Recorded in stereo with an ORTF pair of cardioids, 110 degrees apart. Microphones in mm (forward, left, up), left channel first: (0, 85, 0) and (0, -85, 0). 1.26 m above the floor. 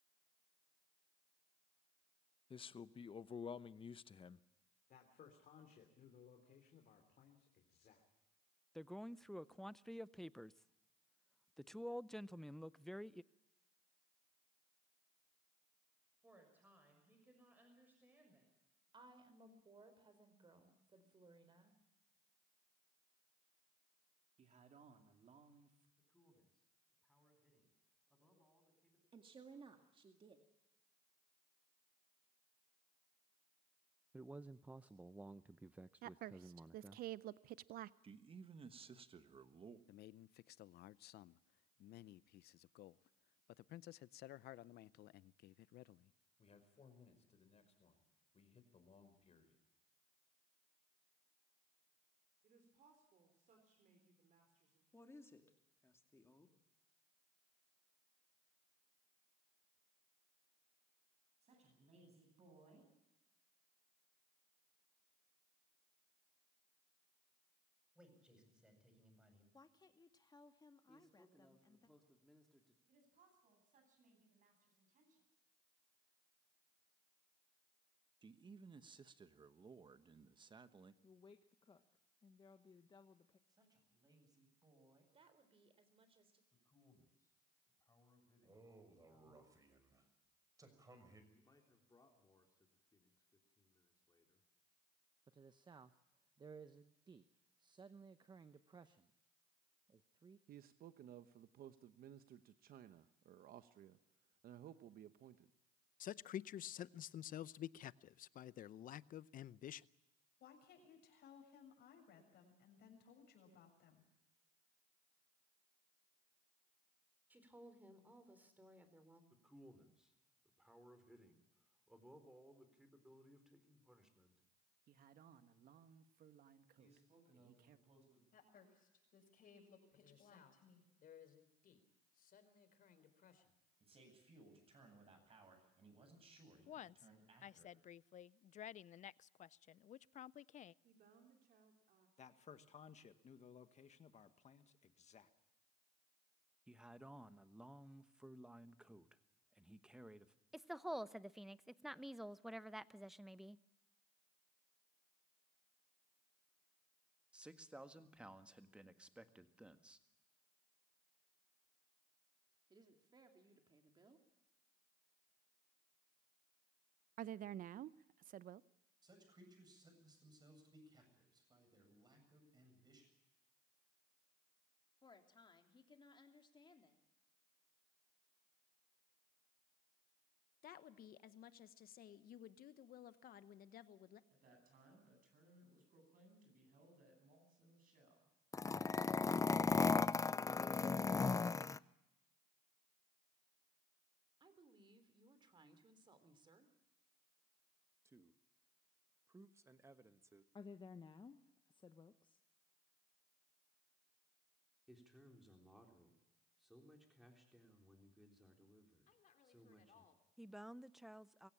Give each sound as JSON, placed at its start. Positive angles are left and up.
{"t": 2.5, "sound": "a man speaking", "azimuth_deg": 30, "distance_m": 0.9}
{"t": 4.9, "sound": "a man speaking", "azimuth_deg": 55, "distance_m": 3.5}
{"t": 8.8, "sound": "a man speaking", "azimuth_deg": 0, "distance_m": 0.6}
{"t": 16.2, "sound": "a woman speaking", "azimuth_deg": -10, "distance_m": 6.5}
{"t": 18.9, "sound": "a woman speaking", "azimuth_deg": -30, "distance_m": 5.0}
{"t": 24.4, "sound": "a man speaking", "azimuth_deg": -45, "distance_m": 3.5}
{"t": 26.0, "sound": "a man speaking", "azimuth_deg": 5, "distance_m": 8.0}
{"t": 29.1, "sound": "a woman speaking", "azimuth_deg": -30, "distance_m": 2.0}
{"t": 34.1, "sound": "a man speaking", "azimuth_deg": -10, "distance_m": 0.5}
{"t": 36.0, "sound": "a woman speaking", "azimuth_deg": -65, "distance_m": 0.5}
{"t": 38.0, "sound": "a man speaking", "azimuth_deg": -35, "distance_m": 1.5}
{"t": 39.9, "sound": "a man speaking", "azimuth_deg": 70, "distance_m": 0.6}
{"t": 46.4, "sound": "a man speaking", "azimuth_deg": 40, "distance_m": 4.5}
{"t": 52.4, "sound": "a woman speaking", "azimuth_deg": -50, "distance_m": 5.0}
{"t": 54.9, "sound": "a woman speaking", "azimuth_deg": 15, "distance_m": 3.0}
{"t": 61.4, "sound": "a woman speaking", "azimuth_deg": -40, "distance_m": 9.5}
{"t": 68.0, "sound": "a man speaking", "azimuth_deg": -5, "distance_m": 8.5}
{"t": 69.5, "sound": "a woman speaking", "azimuth_deg": 25, "distance_m": 2.0}
{"t": 70.9, "sound": "a man speaking", "azimuth_deg": 0, "distance_m": 3.0}
{"t": 72.9, "sound": "a woman speaking", "azimuth_deg": -50, "distance_m": 9.5}
{"t": 78.2, "sound": "a man speaking", "azimuth_deg": -30, "distance_m": 1.3}
{"t": 81.0, "sound": "a woman speaking", "azimuth_deg": 30, "distance_m": 1.3}
{"t": 83.5, "sound": "a woman speaking", "azimuth_deg": -20, "distance_m": 8.0}
{"t": 85.1, "sound": "a woman speaking", "azimuth_deg": -35, "distance_m": 4.0}
{"t": 86.5, "sound": "a man speaking", "azimuth_deg": 20, "distance_m": 7.5}
{"t": 88.4, "sound": "a man speaking", "azimuth_deg": -20, "distance_m": 6.0}
{"t": 91.3, "sound": "a man speaking", "azimuth_deg": 20, "distance_m": 4.0}
{"t": 95.3, "sound": "a man speaking", "azimuth_deg": -25, "distance_m": 0.9}
{"t": 100.5, "sound": "a man speaking", "azimuth_deg": -60, "distance_m": 0.9}
{"t": 106.0, "sound": "a man speaking", "azimuth_deg": 55, "distance_m": 0.7}
{"t": 110.4, "sound": "a woman speaking", "azimuth_deg": 70, "distance_m": 7.0}
{"t": 117.3, "sound": "a woman speaking", "azimuth_deg": -10, "distance_m": 4.0}
{"t": 119.3, "sound": "a man speaking", "azimuth_deg": -5, "distance_m": 4.5}
{"t": 124.9, "sound": "a man speaking", "azimuth_deg": -60, "distance_m": 1.6}
{"t": 126.8, "sound": "a man speaking", "azimuth_deg": -40, "distance_m": 9.0}
{"t": 128.3, "sound": "a woman speaking", "azimuth_deg": 55, "distance_m": 7.0}
{"t": 129.9, "sound": "a man speaking", "azimuth_deg": 55, "distance_m": 4.0}
{"t": 133.8, "sound": "a man speaking", "azimuth_deg": -35, "distance_m": 9.0}
{"t": 136.7, "sound": "a woman speaking", "azimuth_deg": 45, "distance_m": 0.5}
{"t": 140.8, "sound": "a woman speaking", "azimuth_deg": -60, "distance_m": 3.0}
{"t": 142.2, "sound": "a man speaking", "azimuth_deg": 45, "distance_m": 1.7}
{"t": 146.7, "sound": "a man speaking", "azimuth_deg": -5, "distance_m": 1.4}
{"t": 150.5, "sound": "a woman speaking", "azimuth_deg": 0, "distance_m": 0.8}
{"t": 157.3, "sound": "a man speaking", "azimuth_deg": -5, "distance_m": 1.7}
{"t": 162.7, "sound": "a woman speaking", "azimuth_deg": -25, "distance_m": 3.0}
{"t": 167.2, "sound": "a woman speaking", "azimuth_deg": -55, "distance_m": 0.7}
{"t": 169.0, "sound": "a man speaking", "azimuth_deg": -25, "distance_m": 8.0}
{"t": 175.0, "sound": "a woman speaking", "azimuth_deg": 25, "distance_m": 3.0}
{"t": 180.6, "sound": "a woman speaking", "azimuth_deg": 65, "distance_m": 1.3}
{"t": 184.3, "sound": "a man speaking", "azimuth_deg": -55, "distance_m": 10.0}
{"t": 188.5, "sound": "a zipper", "azimuth_deg": 20, "distance_m": 0.5}
{"t": 194.4, "sound": "a woman speaking", "azimuth_deg": -30, "distance_m": 3.0}
{"t": 198.1, "sound": "a man speaking", "azimuth_deg": -15, "distance_m": 1.3}
{"t": 200.6, "sound": "a woman speaking", "azimuth_deg": 30, "distance_m": 1.0}
{"t": 204.9, "sound": "a man speaking", "azimuth_deg": 0, "distance_m": 4.0}
{"t": 209.1, "sound": "a woman speaking", "azimuth_deg": 45, "distance_m": 3.5}
{"t": 210.4, "sound": "a woman speaking", "azimuth_deg": 0, "distance_m": 0.6}